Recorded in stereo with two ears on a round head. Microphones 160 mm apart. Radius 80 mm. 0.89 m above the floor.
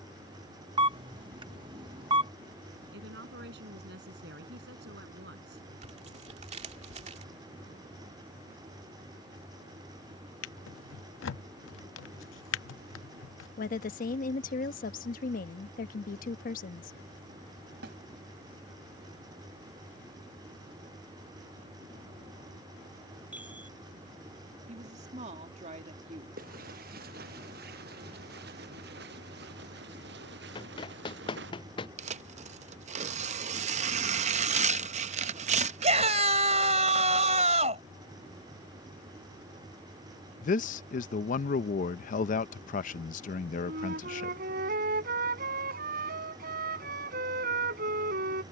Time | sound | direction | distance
0.8 | a camera shutter | 25° right (ahead or behind) | ?
2.9 | a woman speaking | 65° right (ahead or behind) | ?
5.8 | tearing paper | 40° right (ahead or behind) | ?
10.4 | a drawer | 80° left | ?
13.6 | a woman speaking | 50° left (ahead or behind) | ?
17.8 | a snare drum | 65° right (ahead or behind) | ?
23.3 | a chime | 10° right (ahead or behind) | ?
24.7 | a woman speaking | 40° right (ahead or behind) | ?
26.4 | footsteps | 55° right (ahead or behind) | ?
30.6 | running footsteps | 25° left (ahead or behind) | ?
32.0 | tearing paper | 40° right (ahead or behind) | ?
35.8 | a scream | 40° right (ahead or behind) | ?
40.4 | a man speaking | 45° left (ahead or behind) | ?
43.7 | a flute | 55° right (ahead or behind) | ?